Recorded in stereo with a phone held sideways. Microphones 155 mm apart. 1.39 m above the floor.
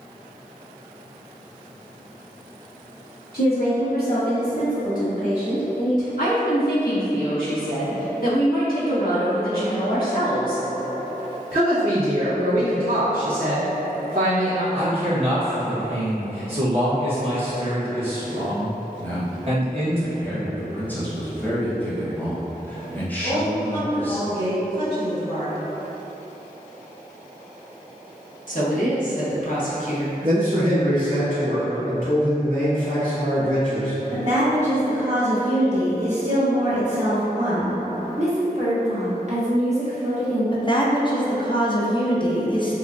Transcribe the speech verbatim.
She is making herself indispensable to the patient. Any I've been thinking, Theo, she said, that we might take a run over the channel ourselves. Come with me, dear, where we can talk, she said. Finally, I care not for her pain, so long as my strength is strong. Yeah. And in the air, the princess was very big and long, and she all gave pledge to the bargain. So it is, said the prosecutor. Then Sir Henry set to work and told him the main facts of our adventures. But that which is the cause of unity is still more itself one. Miss Birdlawn, as the music floated in. But that which is the cause of unity is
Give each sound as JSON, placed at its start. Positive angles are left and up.
{"t": 3.3, "sound": "a woman speaking", "side_deg": 70, "distance_m": 0.5}
{"t": 6.2, "sound": "a woman speaking", "side_deg": 70, "distance_m": 1.4}
{"t": 11.5, "sound": "a woman speaking", "side_deg": -75, "distance_m": 1.5}
{"t": 14.7, "sound": "a man speaking", "side_deg": -40, "distance_m": 1.4}
{"t": 19.0, "sound": "a man speaking", "side_deg": 10, "distance_m": 0.9}
{"t": 23.2, "sound": "a woman speaking", "side_deg": 80, "distance_m": 1.9}
{"t": 28.5, "sound": "a woman speaking", "side_deg": 60, "distance_m": 1.1}
{"t": 30.2, "sound": "a man speaking", "side_deg": -60, "distance_m": 1.5}
{"t": 34.1, "sound": "a woman speaking", "side_deg": -45, "distance_m": 1.7}
{"t": 38.2, "sound": "a woman speaking", "side_deg": -50, "distance_m": 1.3}
{"t": 40.5, "sound": "a woman speaking", "side_deg": 30, "distance_m": 0.5}